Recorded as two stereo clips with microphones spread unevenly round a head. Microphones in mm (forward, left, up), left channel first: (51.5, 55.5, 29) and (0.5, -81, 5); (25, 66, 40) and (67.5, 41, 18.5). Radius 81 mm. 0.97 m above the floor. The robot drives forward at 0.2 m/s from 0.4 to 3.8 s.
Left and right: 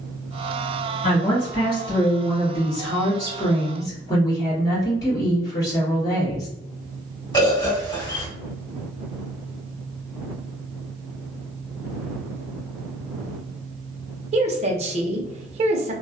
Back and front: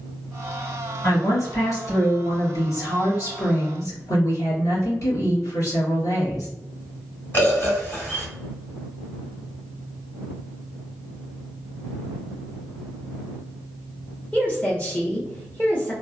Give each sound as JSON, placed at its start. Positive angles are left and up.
{"t": 1.0, "sound": "a woman speaking", "azimuth_deg": 125, "distance_m": 1.6}
{"t": 7.3, "sound": "a bird", "azimuth_deg": 130, "distance_m": 1.3}
{"t": 14.3, "sound": "a woman speaking", "azimuth_deg": -130, "distance_m": 0.7}